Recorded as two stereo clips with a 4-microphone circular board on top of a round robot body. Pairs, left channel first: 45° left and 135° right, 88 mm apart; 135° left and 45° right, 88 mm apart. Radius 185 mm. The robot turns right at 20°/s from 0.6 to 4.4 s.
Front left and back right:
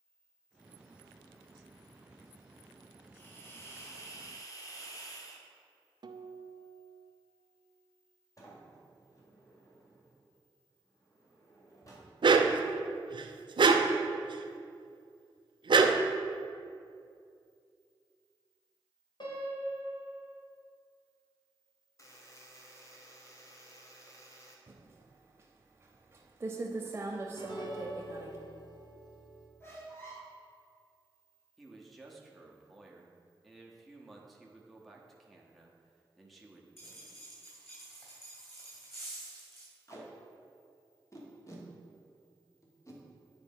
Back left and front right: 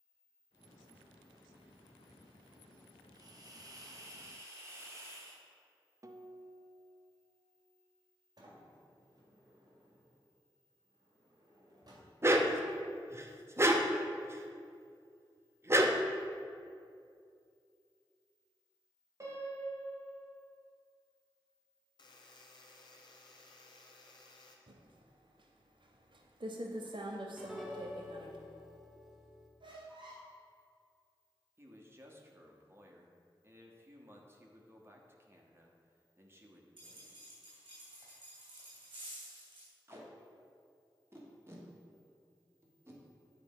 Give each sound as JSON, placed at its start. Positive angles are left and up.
{"t": 3.1, "sound": "a hiss", "azimuth_deg": -20, "distance_m": 1.7}
{"t": 6.0, "sound": "a guitar", "azimuth_deg": -95, "distance_m": 0.5}
{"t": 8.4, "sound": "a sliding door", "azimuth_deg": -5, "distance_m": 2.0}
{"t": 12.2, "sound": "a dog barking", "azimuth_deg": -105, "distance_m": 0.6}
{"t": 19.2, "sound": "a piano", "azimuth_deg": 10, "distance_m": 1.5}
{"t": 22.0, "sound": "a buzzer", "azimuth_deg": 100, "distance_m": 0.8}
{"t": 24.7, "sound": "typing on a keyboard", "azimuth_deg": -70, "distance_m": 0.7}
{"t": 27.4, "sound": "a piano", "azimuth_deg": 45, "distance_m": 1.5}
{"t": 29.6, "sound": "a squeak", "azimuth_deg": -20, "distance_m": 0.6}
{"t": 31.6, "sound": "a man speaking", "azimuth_deg": -45, "distance_m": 1.4}
{"t": 36.8, "sound": "a dropped coin", "azimuth_deg": -20, "distance_m": 2.5}
{"t": 39.9, "sound": "tape being pulled", "azimuth_deg": 5, "distance_m": 1.8}